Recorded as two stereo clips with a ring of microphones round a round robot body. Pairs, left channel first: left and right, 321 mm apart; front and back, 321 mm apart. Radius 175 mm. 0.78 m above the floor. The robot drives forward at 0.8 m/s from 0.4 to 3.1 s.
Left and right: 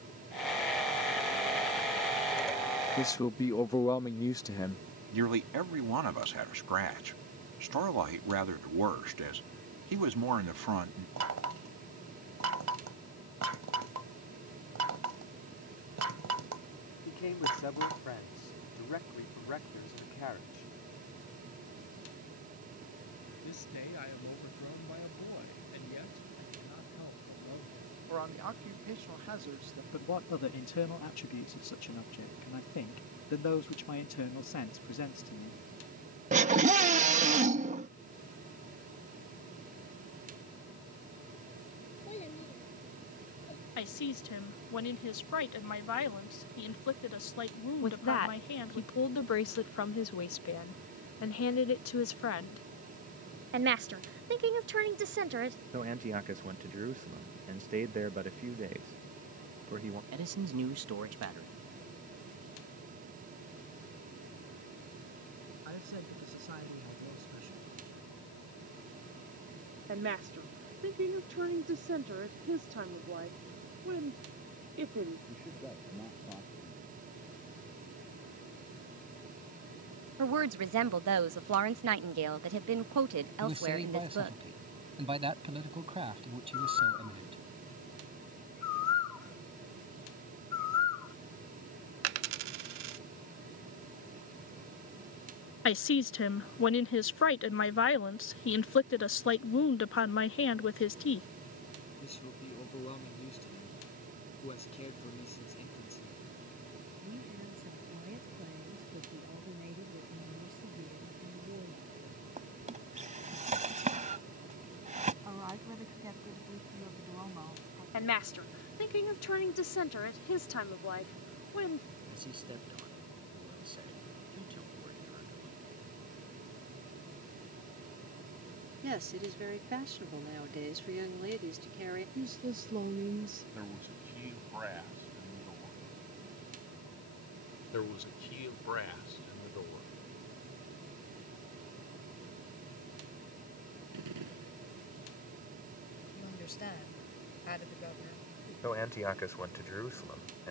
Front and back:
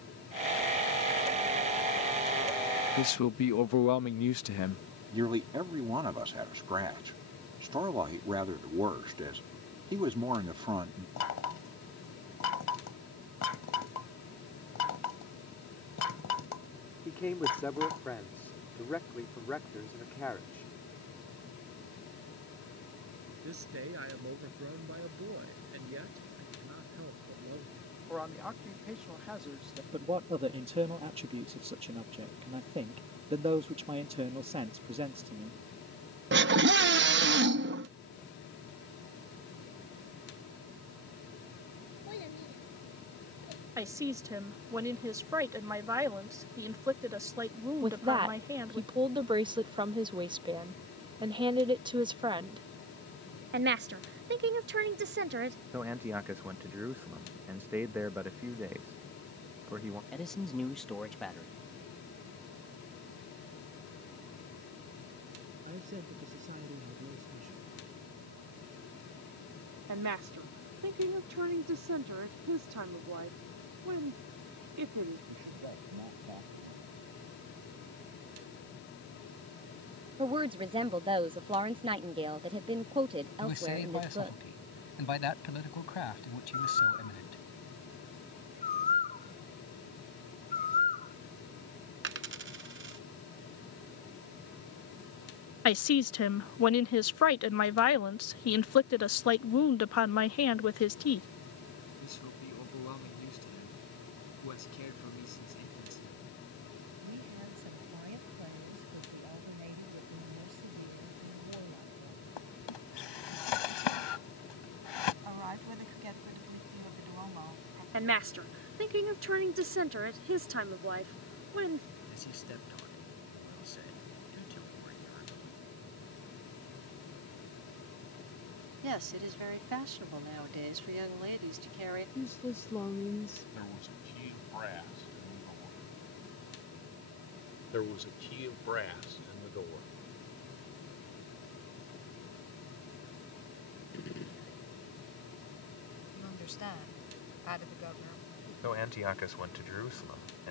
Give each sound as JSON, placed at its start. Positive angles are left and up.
{"t": 3.0, "sound": "a man speaking", "azimuth_deg": 10}
{"t": 5.1, "sound": "a man speaking", "azimuth_deg": -105}
{"t": 11.2, "sound": "knocking", "azimuth_deg": -50}
{"t": 17.1, "sound": "a man speaking", "azimuth_deg": 85}
{"t": 23.4, "sound": "a man speaking", "azimuth_deg": 130}
{"t": 28.1, "sound": "a man speaking", "azimuth_deg": -95}
{"t": 29.9, "sound": "a man speaking", "azimuth_deg": 110}
{"t": 36.3, "sound": "a scream", "azimuth_deg": -145}
{"t": 42.1, "sound": "a child speaking", "azimuth_deg": 20}
{"t": 43.8, "sound": "a woman speaking", "azimuth_deg": 100}
{"t": 47.8, "sound": "a woman speaking", "azimuth_deg": 110}
{"t": 53.5, "sound": "a woman speaking", "azimuth_deg": -135}
{"t": 55.7, "sound": "a man speaking", "azimuth_deg": -105}
{"t": 60.1, "sound": "a man speaking", "azimuth_deg": -90}
{"t": 65.7, "sound": "a man speaking", "azimuth_deg": -110}
{"t": 69.9, "sound": "a woman speaking", "azimuth_deg": -145}
{"t": 75.3, "sound": "a man speaking", "azimuth_deg": 180}
{"t": 80.2, "sound": "a woman speaking", "azimuth_deg": -110}
{"t": 83.4, "sound": "a man speaking", "azimuth_deg": -15}
{"t": 86.5, "sound": "a bird", "azimuth_deg": 65}
{"t": 92.0, "sound": "a dropped coin", "azimuth_deg": -120}
{"t": 95.7, "sound": "a woman speaking", "azimuth_deg": 40}
{"t": 102.0, "sound": "a man speaking", "azimuth_deg": 20}
{"t": 107.0, "sound": "a woman speaking", "azimuth_deg": -160}
{"t": 112.4, "sound": "a drawer", "azimuth_deg": -20}
{"t": 115.2, "sound": "a woman speaking", "azimuth_deg": -170}
{"t": 117.9, "sound": "a woman speaking", "azimuth_deg": 135}
{"t": 122.1, "sound": "a man speaking", "azimuth_deg": -15}
{"t": 128.8, "sound": "a woman speaking", "azimuth_deg": -155}
{"t": 132.2, "sound": "a woman speaking", "azimuth_deg": -75}
{"t": 133.6, "sound": "a man speaking", "azimuth_deg": -5}
{"t": 137.7, "sound": "a man speaking", "azimuth_deg": 50}
{"t": 143.9, "sound": "a gunshot", "azimuth_deg": -60}
{"t": 146.2, "sound": "a woman speaking", "azimuth_deg": 30}
{"t": 148.6, "sound": "a man speaking", "azimuth_deg": 10}